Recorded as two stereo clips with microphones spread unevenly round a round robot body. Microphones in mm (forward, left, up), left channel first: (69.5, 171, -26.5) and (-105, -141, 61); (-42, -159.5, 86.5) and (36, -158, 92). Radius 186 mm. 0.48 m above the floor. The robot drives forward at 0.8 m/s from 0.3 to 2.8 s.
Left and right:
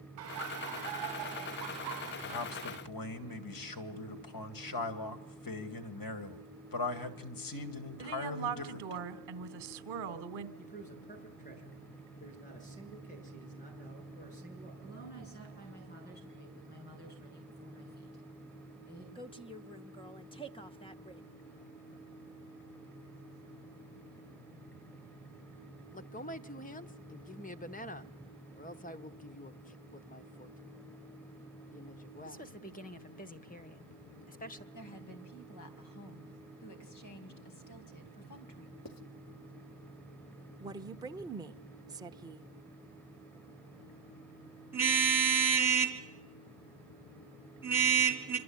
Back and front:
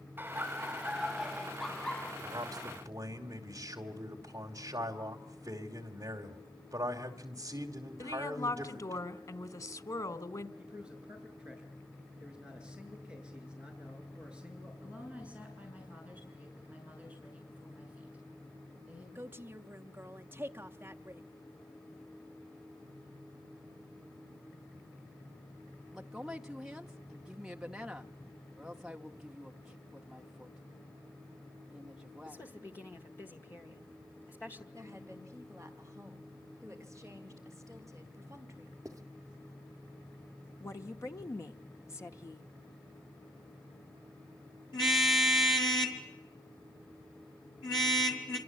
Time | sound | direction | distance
0.2 | laughter | 60° right | 1.9 m
2.2 | a man speaking | 55° left | 3 m
8.0 | a woman speaking | 145° right | 3 m
10.6 | a man speaking | 130° left | 7.5 m
14.8 | a woman speaking | 120° left | 7 m
19.1 | a woman speaking | 40° left | 0.8 m
25.9 | a woman speaking | 85° left | 0.9 m
32.2 | a woman speaking | 120° left | 1.6 m
34.7 | a woman speaking | 90° left | 4 m
38.9 | writing | 50° left | 1.9 m
40.6 | a woman speaking | 150° left | 1.1 m
44.7 | a car horn | 155° left | 3 m